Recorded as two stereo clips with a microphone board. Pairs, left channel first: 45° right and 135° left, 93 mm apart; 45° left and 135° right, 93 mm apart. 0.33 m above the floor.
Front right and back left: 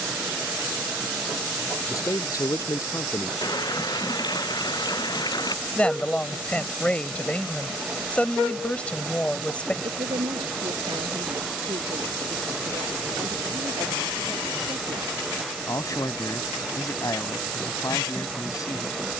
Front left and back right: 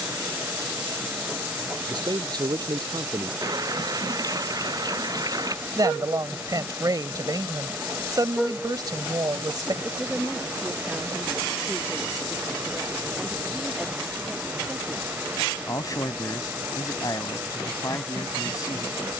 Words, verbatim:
Let's go to Richmond Company. Then the long pent rage of England suddenly burst in war with spectacular All shore birds visit Iowa every five years during season.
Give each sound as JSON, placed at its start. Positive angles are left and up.
{"t": 1.9, "sound": "a man speaking", "azimuth_deg": -95}
{"t": 3.4, "sound": "a running tap", "azimuth_deg": -85}
{"t": 5.8, "sound": "a woman speaking", "azimuth_deg": -115}
{"t": 9.8, "sound": "a woman speaking", "azimuth_deg": 150}
{"t": 15.7, "sound": "a man speaking", "azimuth_deg": 0}